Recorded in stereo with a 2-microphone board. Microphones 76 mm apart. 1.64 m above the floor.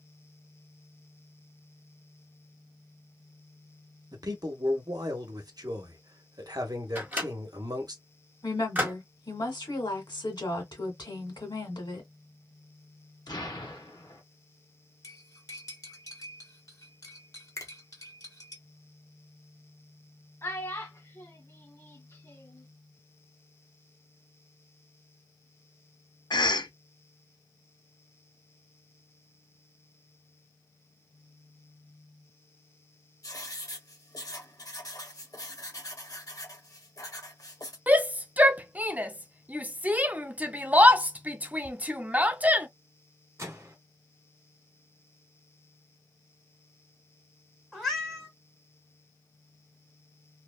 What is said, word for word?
The people were wild with joy at having their king amongst. Remember, you must relax the jaw to obtain command of it. I actually need to. You seem to be lost between two mountains.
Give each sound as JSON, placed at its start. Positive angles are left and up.
{"t": 4.1, "sound": "a man speaking", "side_deg": -65, "distance_m": 0.9}
{"t": 7.0, "sound": "a microwave", "side_deg": -25, "distance_m": 1.1}
{"t": 8.4, "sound": "a woman speaking", "side_deg": 80, "distance_m": 1.5}
{"t": 13.3, "sound": "an explosion", "side_deg": 65, "distance_m": 0.9}
{"t": 15.0, "sound": "cutlery clinking", "side_deg": 50, "distance_m": 2.0}
{"t": 17.6, "sound": "a finger snap", "side_deg": 45, "distance_m": 0.9}
{"t": 20.4, "sound": "a child speaking", "side_deg": 40, "distance_m": 1.2}
{"t": 26.3, "sound": "a cough", "side_deg": 80, "distance_m": 0.5}
{"t": 33.2, "sound": "writing", "side_deg": 55, "distance_m": 0.9}
{"t": 37.9, "sound": "a shout", "side_deg": -20, "distance_m": 0.5}
{"t": 43.4, "sound": "a microwave", "side_deg": -40, "distance_m": 1.2}
{"t": 47.7, "sound": "a cat meowing", "side_deg": 0, "distance_m": 1.8}